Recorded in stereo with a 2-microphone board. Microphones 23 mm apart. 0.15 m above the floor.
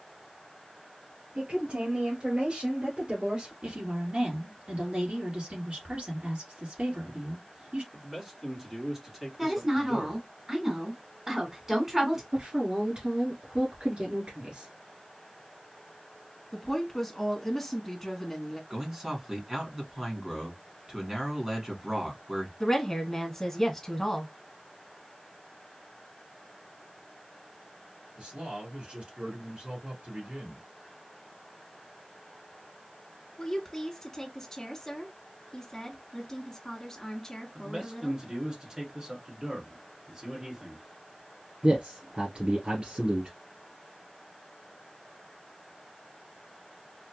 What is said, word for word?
It contained the information that the divorce... If you are a man, and a lady or distinguished person asks this favor of you, you the best thing to do is to take this That is not all. I know. Oh, don't trouble... But for a long time, Hope could get no trace. The point was all innocently driven in yet... Going softly out of the pine grove to a narrow ledge of rock where... The red-haired man says yes to it all. The Slav is just girding himself up to begin. Will you please to take this chair, sir? He said, lifting his father's armchair forward a little. The best thing to do is to take this up to Durham and see what he thinks. This had to be absolute.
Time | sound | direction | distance
1.4 | a woman speaking | 55° right (ahead or behind) | 2.5 m
3.6 | a woman speaking | 60° right (ahead or behind) | 3 m
7.9 | a man speaking | 20° right (ahead or behind) | 1.6 m
9.4 | a woman speaking | 20° right (ahead or behind) | 1.5 m
12.3 | a woman speaking | 55° right (ahead or behind) | 1.7 m
16.5 | a woman speaking | 10° left (ahead or behind) | 1.1 m
18.7 | a man speaking | 20° right (ahead or behind) | 1.3 m
22.6 | a woman speaking | 15° left (ahead or behind) | 1.1 m
28.2 | a man speaking | 55° right (ahead or behind) | 2.5 m
33.4 | a woman speaking | 15° left (ahead or behind) | 1.3 m
37.5 | a man speaking | 30° right (ahead or behind) | 1.6 m
41.6 | a man speaking | 50° right (ahead or behind) | 2 m